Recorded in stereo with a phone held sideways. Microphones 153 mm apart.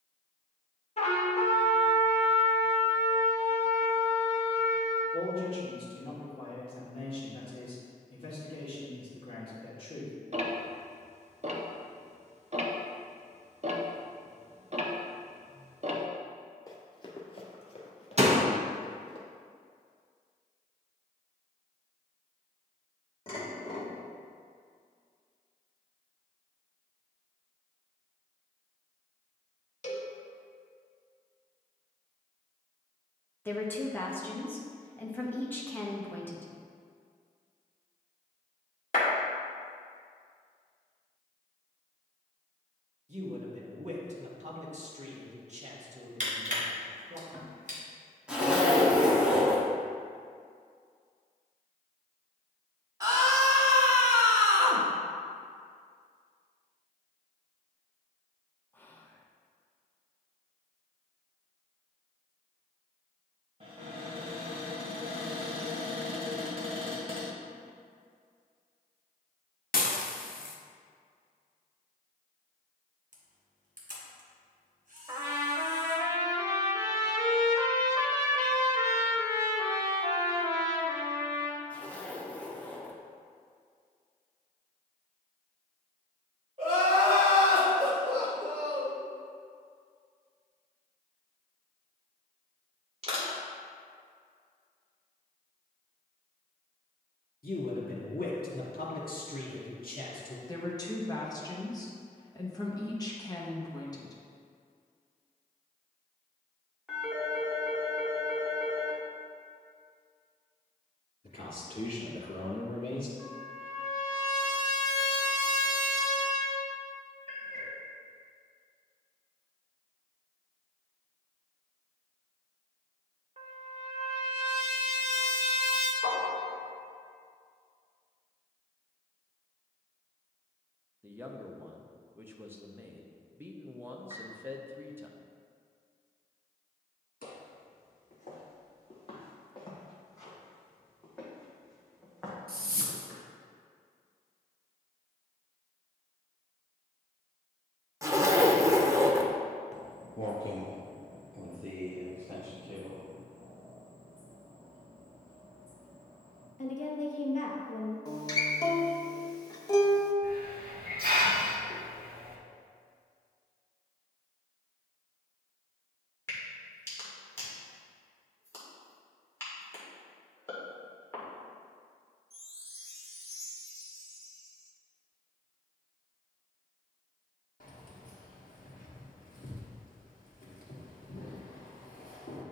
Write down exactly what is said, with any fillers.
All judgments do not require examination, that is, investigation is the ground to get truth. There were two bastions, and from each cannon pointed. You would have been whipped in a public street if you chanced to have been. You would have been whipped in a public street if you chanced to. There were two bastions, and from each cannon pointed. The Constitution of the Corona remains. The younger one, which was the maid, beaten once and fed three times. Walking with the extension cable. And again they came back when...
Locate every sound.
1.0 s a trumpet: 45° left (ahead or behind), 1.0 m
5.1 s a man speaking: 35° left (ahead or behind), 1.8 m
10.3 s ticking: 50° right (ahead or behind), 0.6 m
16.7 s running footsteps: 25° left (ahead or behind), 1.0 m; by 19.2 s 40° left (ahead or behind), 1.9 m
18.2 s a door slam: 45° right (ahead or behind), 0.7 m
23.3 s dishes clattering: 40° left (ahead or behind), 1.9 m
29.8 s a cowbell: 50° left (ahead or behind), 0.9 m
33.5 s a woman speaking: 15° left (ahead or behind), 0.8 m
38.9 s a clap: 60° left (ahead or behind), 1.7 m
43.1 s a man speaking: 50° right (ahead or behind), 1.3 m
46.2 s crushing: 55° right (ahead or behind), 2.0 m
48.3 s a zipper: 5° right (ahead or behind), 1.4 m
53.0 s a scream: 20° right (ahead or behind), 1.1 m
58.7 s whispering: 15° left (ahead or behind), 0.6 m
63.6 s a cupboard door: 45° right (ahead or behind), 1.6 m
69.7 s dishes clattering: 75° left (ahead or behind), 0.8 m
73.1 s a camera shutter: 60° right (ahead or behind), 1.7 m
75.1 s a trumpet: 25° right (ahead or behind), 0.8 m
81.7 s a zipper: 10° left (ahead or behind), 0.8 m
86.6 s crying: 45° right (ahead or behind), 1.7 m
93.0 s crushing: 40° right (ahead or behind), 1.4 m
97.4 s a man speaking: 75° left (ahead or behind), 1.5 m
100.5 s a woman speaking: 25° left (ahead or behind), 1.1 m
106.9 s a phone ringing: 5° right (ahead or behind), 1.6 m
111.2 s a man speaking: 65° left (ahead or behind), 2 m
113.2 s a trumpet: 15° right (ahead or behind), 2 m
117.3 s a cat meowing: 45° right (ahead or behind), 0.9 m
123.4 s a trumpet: 50° right (ahead or behind), 0.9 m
126.0 s tapping: 35° left (ahead or behind), 2 m
131.0 s a man speaking: 15° right (ahead or behind), 0.6 m
134.1 s a piano: 35° right (ahead or behind), 0.8 m
137.2 s footsteps: 65° left (ahead or behind), 1.9 m; by 143.2 s 10° right (ahead or behind), 2.5 m
142.5 s a whoosh: 80° right, 0.8 m
148.0 s a zipper: 20° right (ahead or behind), 0.5 m
149.7 s footsteps: 50° left (ahead or behind), 1.2 m; by 156.5 s 35° right (ahead or behind), 5.5 m
156.6 s a woman speaking: 55° left (ahead or behind), 0.7 m
158.1 s a guitar: 25° left (ahead or behind), 0.7 m
160.2 s a hiss: 80° right, 1.0 m
166.3 s a crack: 15° left (ahead or behind), 1.7 m
172.3 s a chime: 45° right (ahead or behind), 0.8 m
177.6 s keys jangling: 65° left (ahead or behind), 1.3 m